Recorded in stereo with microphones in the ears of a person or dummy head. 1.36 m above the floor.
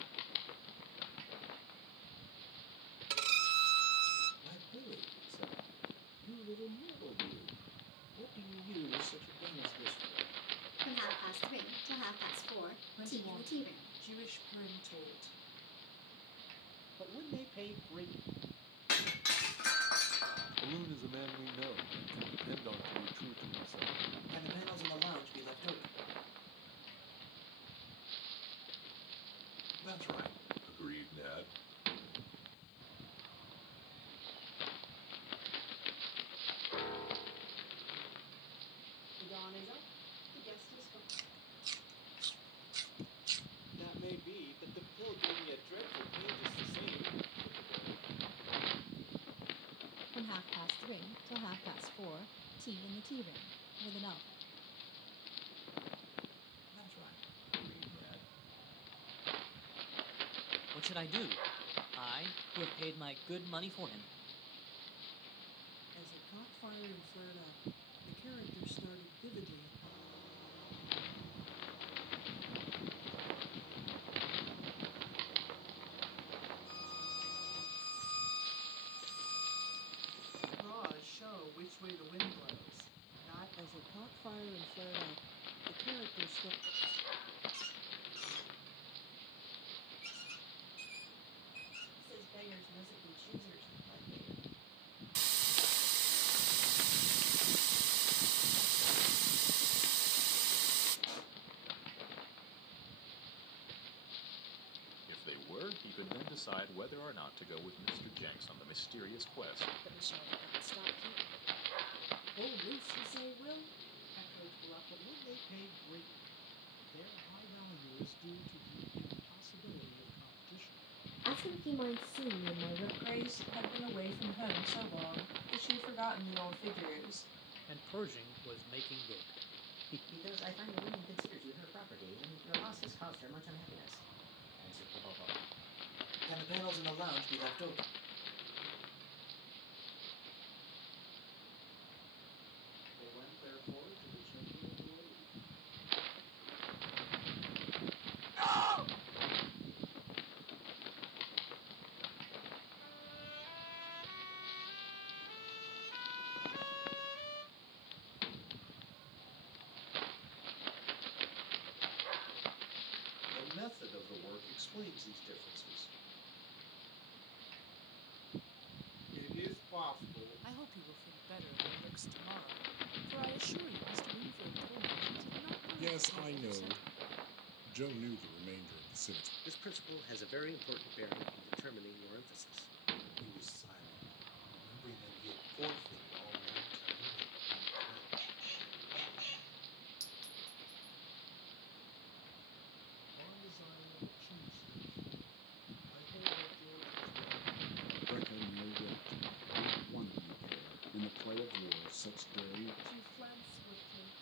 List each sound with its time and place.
3.1 s a violin: 60° right (ahead or behind), 1.0 m
4.4 s a man speaking: 40° left (ahead or behind), 3 m
10.8 s a woman speaking: 80° left, 3 m
13.0 s a woman speaking: 70° left (ahead or behind), 1.9 m
17.0 s a man speaking: centre (ahead or behind), 1.3 m
18.9 s breaking glass: 60° left (ahead or behind), 1.4 m
20.6 s a man speaking: 25° right (ahead or behind), 0.5 m
24.3 s a man speaking: 35° left (ahead or behind), 4 m
29.8 s a man speaking: 25° left (ahead or behind), 5 m
36.7 s a piano: 25° left (ahead or behind), 4.5 m
39.2 s a woman speaking: 20° left (ahead or behind), 3.5 m
41.1 s chewing: 20° right (ahead or behind), 0.8 m
43.8 s a man speaking: 70° left (ahead or behind), 3 m
50.1 s a woman speaking: 20° left (ahead or behind), 0.9 m
56.7 s a man speaking: 30° left (ahead or behind), 2.5 m
60.7 s a man speaking: centre (ahead or behind), 0.7 m
65.9 s a woman speaking: 45° left (ahead or behind), 1.4 m
69.8 s a microwave: 20° left (ahead or behind), 6.5 m
76.7 s a violin: 5° left (ahead or behind), 5.5 m
80.6 s a woman speaking: 5° left (ahead or behind), 6 m
83.6 s a woman speaking: 5° left (ahead or behind), 0.6 m
86.6 s a squeak: 40° left (ahead or behind), 4 m
92.0 s a woman speaking: 10° left (ahead or behind), 5 m
95.2 s a hiss: 55° right (ahead or behind), 1.0 m
101.1 s a pop: 25° left (ahead or behind), 2 m
105.1 s a man speaking: 25° left (ahead or behind), 0.7 m
109.8 s a woman speaking: 25° right (ahead or behind), 1.3 m
112.2 s a woman speaking: 45° left (ahead or behind), 3 m
114.9 s a man speaking: 55° left (ahead or behind), 1.0 m
121.2 s a woman speaking: 20° left (ahead or behind), 1.1 m
123.0 s a woman speaking: 10° left (ahead or behind), 6.5 m
127.7 s a man speaking: 15° left (ahead or behind), 0.6 m
130.1 s a man speaking: 15° right (ahead or behind), 1.7 m
136.3 s a man speaking: 35° left (ahead or behind), 4 m
143.0 s a man speaking: 25° left (ahead or behind), 4 m
148.4 s a scream: 15° right (ahead or behind), 1.1 m
152.8 s a trumpet: 55° left (ahead or behind), 3 m
163.3 s a man speaking: 20° left (ahead or behind), 6.5 m
169.1 s a man speaking: 40° left (ahead or behind), 4 m
170.4 s a woman speaking: 80° right, 0.6 m
175.8 s a man speaking: 50° right (ahead or behind), 0.8 m
179.4 s a man speaking: 55° left (ahead or behind), 0.7 m
183.2 s a man speaking: 20° left (ahead or behind), 4.5 m
188.2 s a squeak: 15° left (ahead or behind), 2.5 m
190.0 s a clink: 15° left (ahead or behind), 1.7 m
193.2 s a man speaking: 80° left, 1.3 m
198.1 s a man speaking: 60° left (ahead or behind), 1.0 m
202.8 s a woman speaking: 60° left (ahead or behind), 2 m